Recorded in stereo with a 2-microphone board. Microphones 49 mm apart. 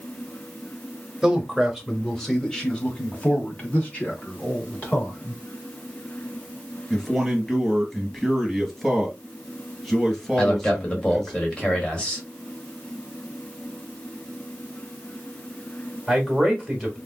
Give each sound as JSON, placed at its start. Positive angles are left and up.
{"t": 1.2, "sound": "a man speaking", "side_deg": -10, "distance_m": 1.2}
{"t": 6.9, "sound": "a man speaking", "side_deg": 10, "distance_m": 2.0}
{"t": 10.4, "sound": "a man speaking", "side_deg": 20, "distance_m": 1.3}
{"t": 16.1, "sound": "a man speaking", "side_deg": 10, "distance_m": 1.6}